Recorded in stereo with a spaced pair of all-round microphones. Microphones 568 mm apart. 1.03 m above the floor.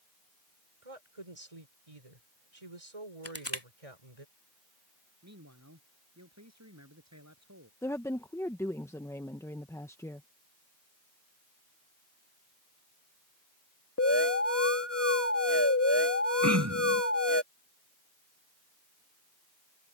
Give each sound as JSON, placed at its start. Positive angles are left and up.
{"t": 0.8, "sound": "a woman speaking", "side_deg": -80}
{"t": 3.2, "sound": "crushing", "side_deg": 25}
{"t": 5.2, "sound": "a man speaking", "side_deg": -30}
{"t": 7.8, "sound": "a woman speaking", "side_deg": 5}
{"t": 14.0, "sound": "an alarm", "side_deg": 25}
{"t": 16.4, "sound": "throat clearing", "side_deg": -30}